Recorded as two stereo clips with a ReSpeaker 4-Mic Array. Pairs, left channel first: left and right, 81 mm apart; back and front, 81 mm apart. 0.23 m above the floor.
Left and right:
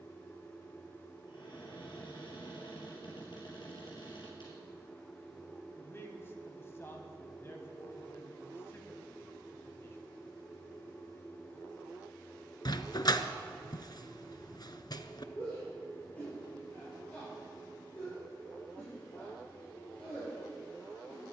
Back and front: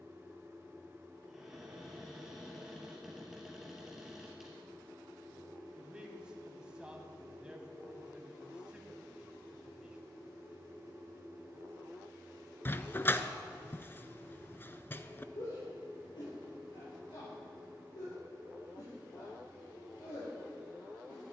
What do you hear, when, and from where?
1.3 s a cupboard door: 85° left, 4 m
5.8 s a man speaking: 70° left, 1.7 m
12.7 s a dog barking: 120° left, 0.6 m
15.3 s a shout: 160° left, 5 m